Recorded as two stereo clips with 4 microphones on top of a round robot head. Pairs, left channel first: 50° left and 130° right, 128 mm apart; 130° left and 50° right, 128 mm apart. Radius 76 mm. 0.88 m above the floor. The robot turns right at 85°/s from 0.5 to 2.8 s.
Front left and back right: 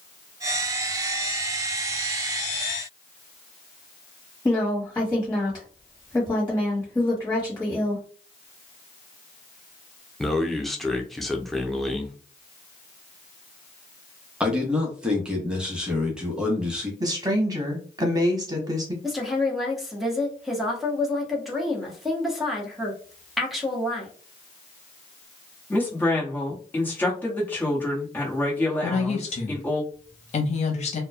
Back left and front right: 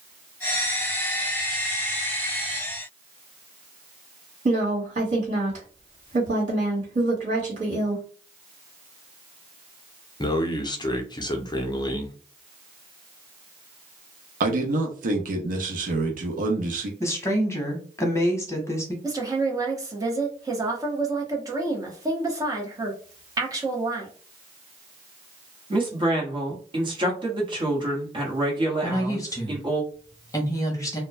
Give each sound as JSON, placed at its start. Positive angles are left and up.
{"t": 4.5, "sound": "a woman speaking", "azimuth_deg": -25, "distance_m": 1.5}
{"t": 10.2, "sound": "a man speaking", "azimuth_deg": 140, "distance_m": 0.6}
{"t": 14.4, "sound": "a man speaking", "azimuth_deg": -45, "distance_m": 0.7}
{"t": 17.0, "sound": "a woman speaking", "azimuth_deg": -175, "distance_m": 0.9}
{"t": 19.0, "sound": "a woman speaking", "azimuth_deg": -40, "distance_m": 0.9}
{"t": 25.7, "sound": "a woman speaking", "azimuth_deg": -20, "distance_m": 1.2}
{"t": 28.8, "sound": "a woman speaking", "azimuth_deg": 70, "distance_m": 0.8}